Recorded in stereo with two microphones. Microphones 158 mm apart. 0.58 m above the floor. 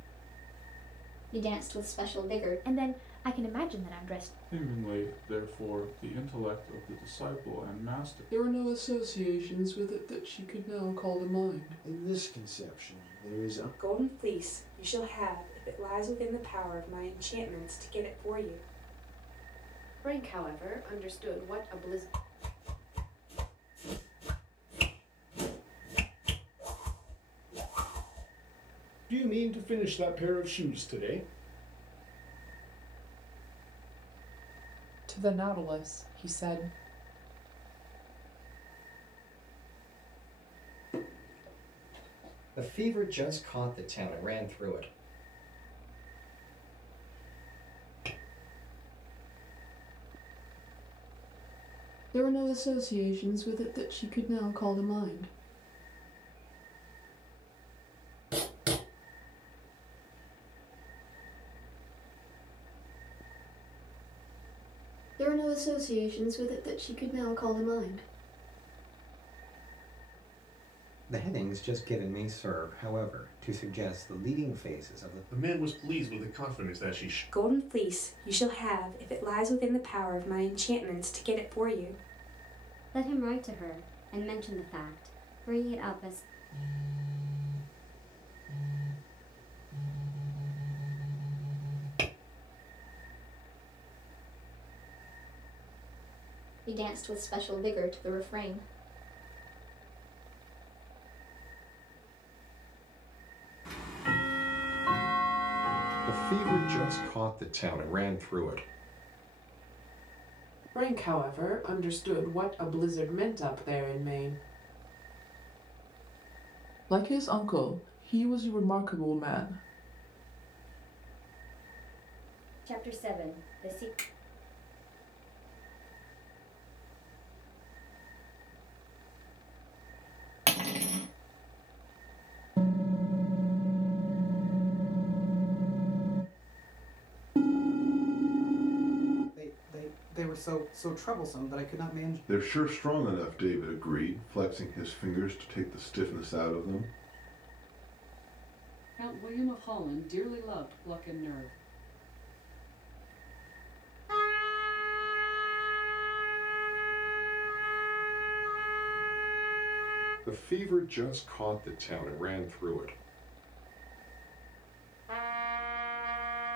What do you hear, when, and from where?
1.3 s a woman speaking: 30° left (ahead or behind), 1.4 m; by 2.5 s 45° left (ahead or behind), 1.6 m
2.6 s a woman speaking: 10° right (ahead or behind), 0.6 m
4.5 s a man speaking: 45° right (ahead or behind), 1.6 m
8.3 s a woman speaking: centre (ahead or behind), 1.2 m
11.8 s a man speaking: 30° left (ahead or behind), 0.7 m
13.8 s a woman speaking: 55° right (ahead or behind), 1.8 m
20.0 s a woman speaking: 5° right (ahead or behind), 1.5 m
22.1 s a whoosh: 40° left (ahead or behind), 0.9 m
29.1 s a man speaking: 50° right (ahead or behind), 1.1 m
35.1 s a woman speaking: 25° right (ahead or behind), 0.6 m
40.9 s footsteps: 20° left (ahead or behind), 0.6 m; by 42.3 s 30° right (ahead or behind), 1.0 m
42.6 s a man speaking: 60° right (ahead or behind), 1.5 m
48.0 s tapping: 20° right (ahead or behind), 1.6 m
52.1 s a woman speaking: 20° left (ahead or behind), 0.7 m
58.3 s writing: 5° right (ahead or behind), 1.5 m
65.2 s a woman speaking: centre (ahead or behind), 1.5 m
71.1 s a man speaking: 20° right (ahead or behind), 0.8 m
75.3 s a man speaking: 25° right (ahead or behind), 1.7 m
77.3 s a woman speaking: centre (ahead or behind), 1.1 m
82.9 s a woman speaking: 5° left (ahead or behind), 0.8 m
86.3 s a phone buzzing: 70° right (ahead or behind), 1.2 m
92.0 s tapping: 30° right (ahead or behind), 1.2 m
96.7 s a woman speaking: 30° right (ahead or behind), 1.3 m
103.7 s ticking: centre (ahead or behind), 1.0 m
106.1 s a man speaking: 15° right (ahead or behind), 0.8 m
110.8 s a woman speaking: 30° right (ahead or behind), 1.5 m
116.9 s a woman speaking: 25° left (ahead or behind), 0.6 m
122.7 s a woman speaking: 50° right (ahead or behind), 1.2 m
124.0 s a finger snap: 60° right (ahead or behind), 1.4 m
130.5 s cutlery clinking: 45° right (ahead or behind), 0.5 m
132.6 s typing on a keyboard: 35° right (ahead or behind), 0.8 m
139.4 s a man speaking: 25° left (ahead or behind), 0.9 m
142.3 s a man speaking: 10° left (ahead or behind), 0.9 m
149.0 s a woman speaking: 55° left (ahead or behind), 1.3 m
154.1 s a trumpet: 25° right (ahead or behind), 0.8 m
160.3 s a man speaking: 15° left (ahead or behind), 0.9 m
165.1 s a trumpet: 30° right (ahead or behind), 0.9 m